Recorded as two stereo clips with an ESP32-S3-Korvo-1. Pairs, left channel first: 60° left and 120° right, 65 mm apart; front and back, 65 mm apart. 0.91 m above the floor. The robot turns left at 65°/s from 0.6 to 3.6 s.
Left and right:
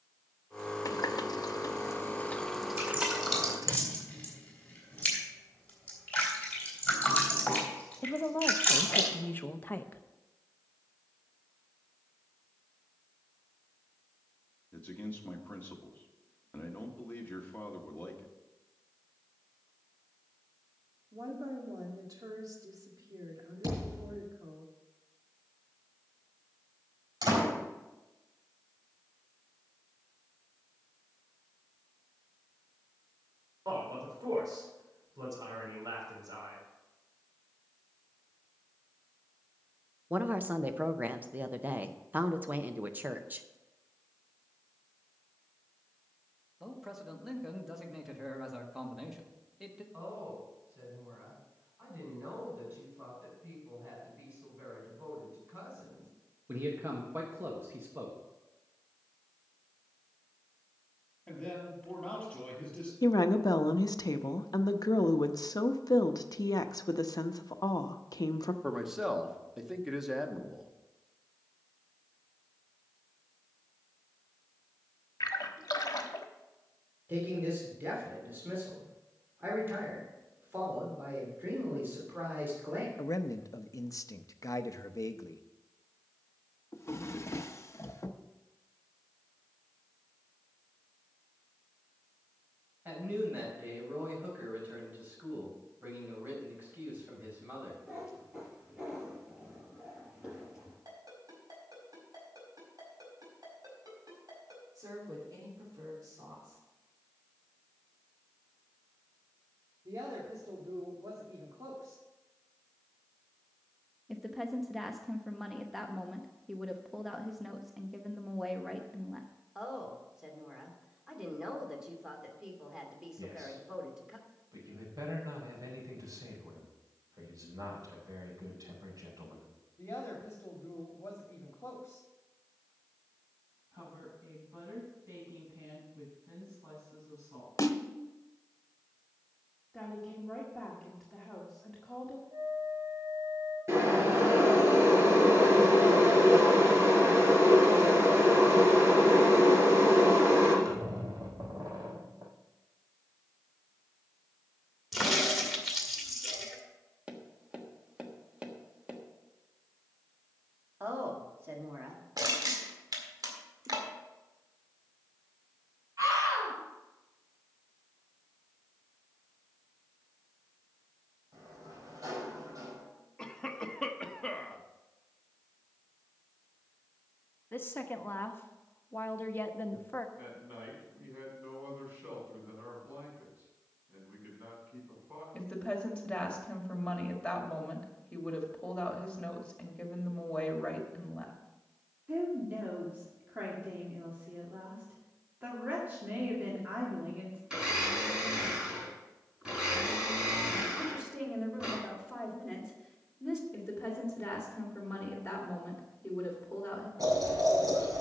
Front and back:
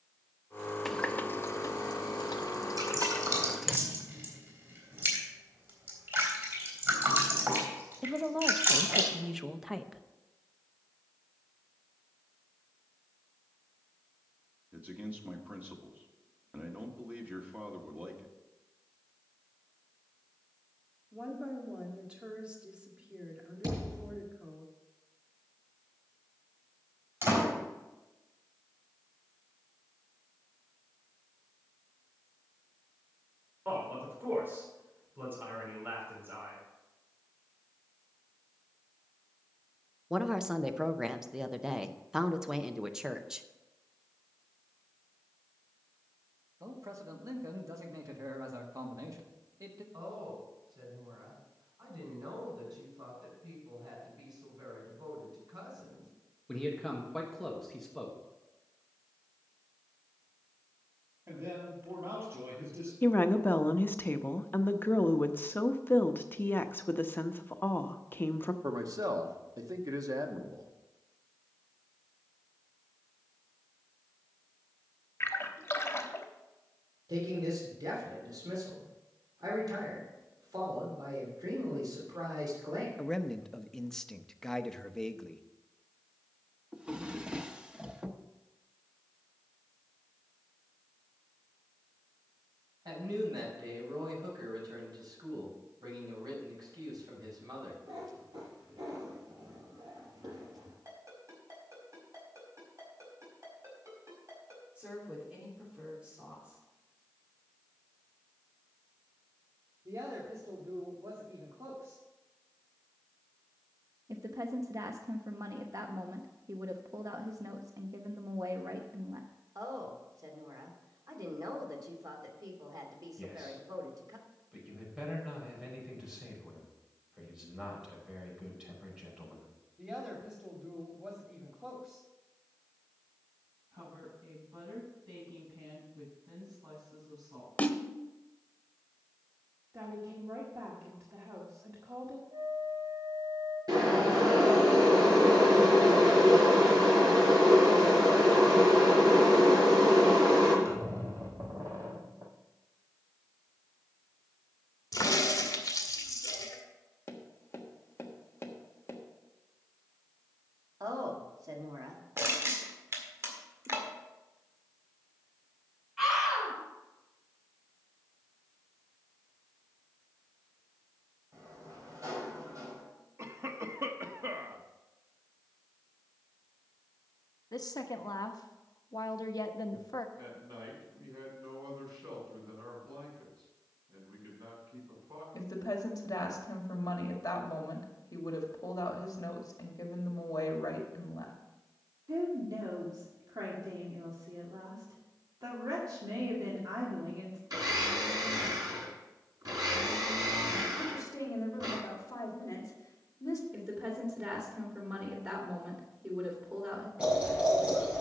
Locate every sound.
0.8 s a running tap: 85° left, 0.5 m; by 3.8 s 95° right, 0.5 m
2.8 s dripping: 175° right, 3 m; by 9.0 s 130° left, 3 m
8.0 s a woman speaking: 100° left, 0.7 m
14.7 s a man speaking: 120° left, 1.3 m
21.1 s a woman speaking: 105° right, 2 m
23.6 s a thud: 155° right, 4.5 m
27.2 s a door slam: 130° right, 5 m
33.6 s a man speaking: 125° right, 4 m
40.1 s a woman speaking: 110° right, 0.6 m
46.6 s a man speaking: 155° left, 1.7 m
49.9 s a woman speaking: 175° left, 6.5 m
56.5 s a man speaking: 85° right, 1.2 m
61.3 s a man speaking: 130° left, 5.5 m
63.0 s a woman speaking: 55° left, 0.7 m
68.6 s a man speaking: 155° left, 1.1 m
75.2 s a splash: 45° left, 1.0 m
77.1 s a man speaking: straight behind, 3 m
83.0 s a man speaking: 80° left, 0.6 m
86.7 s a drawer: 105° left, 0.6 m
92.8 s a man speaking: straight behind, 4.5 m
97.9 s a cat meowing: 160° left, 4.5 m
100.8 s a ringtone: 140° right, 5 m
104.8 s a woman speaking: 110° right, 3 m
109.8 s a woman speaking: 150° right, 1.8 m
114.1 s a woman speaking: 150° left, 0.7 m
119.5 s a woman speaking: 160° left, 2.5 m
123.2 s a man speaking: 100° right, 4.5 m
129.8 s a woman speaking: 105° left, 1.6 m
133.7 s a woman speaking: 165° right, 6 m
137.6 s a snare drum: 65° left, 1.1 m
139.7 s a woman speaking: 145° left, 1.8 m
142.3 s a flute: 155° right, 1.7 m
143.7 s boiling: 170° right, 6 m
150.7 s a squeak: 145° right, 2.5 m
154.9 s a crack: 30° right, 2 m
157.1 s tapping: 50° right, 1.3 m
160.8 s a woman speaking: 170° right, 2 m
162.2 s crushing: 130° right, 1.8 m
166.0 s a scream: 90° right, 6 m
171.3 s a sliding door: 145° right, 5 m
173.2 s a cough: 135° left, 1.1 m
177.5 s a woman speaking: 5° left, 0.9 m
180.2 s a man speaking: 175° left, 6 m
185.3 s a woman speaking: 15° right, 2.0 m
192.1 s a woman speaking: straight behind, 2 m
197.5 s a blender: 160° left, 6 m
200.8 s a woman speaking: 40° right, 3 m
203.5 s a woman speaking: 130° left, 2.5 m
207.0 s boiling: 105° right, 5 m